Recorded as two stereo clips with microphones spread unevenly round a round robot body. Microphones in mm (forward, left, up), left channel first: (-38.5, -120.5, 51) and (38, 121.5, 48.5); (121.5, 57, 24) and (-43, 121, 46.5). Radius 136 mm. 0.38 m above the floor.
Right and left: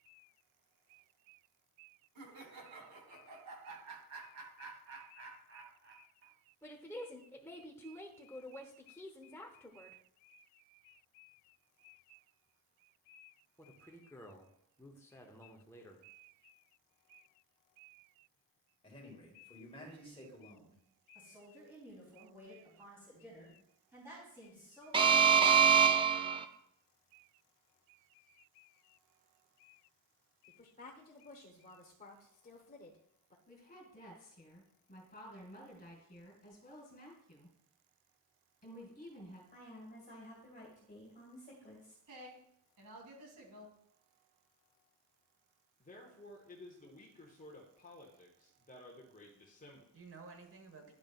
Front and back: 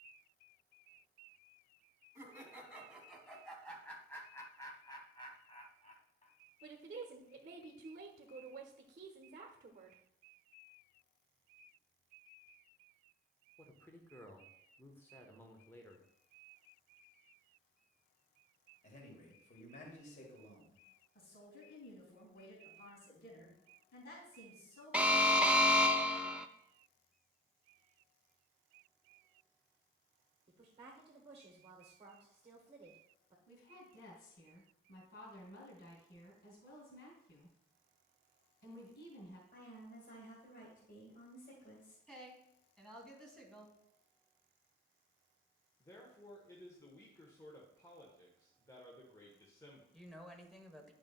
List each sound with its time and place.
2.1 s laughter: 85° left, 3.5 m; by 6.3 s 25° left, 3 m
6.6 s a woman speaking: 175° left, 1.0 m
13.6 s a man speaking: 45° right, 1.0 m
18.8 s a man speaking: 40° right, 2 m
21.1 s a woman speaking: 10° right, 3.5 m
24.9 s an alarm: 65° left, 0.5 m
30.5 s a woman speaking: 145° right, 1.1 m
33.5 s a woman speaking: 45° right, 2.5 m
39.5 s a woman speaking: 50° right, 2 m
42.1 s a woman speaking: 65° left, 3 m
45.8 s a man speaking: 75° right, 1.2 m
49.9 s a woman speaking: 65° left, 1.5 m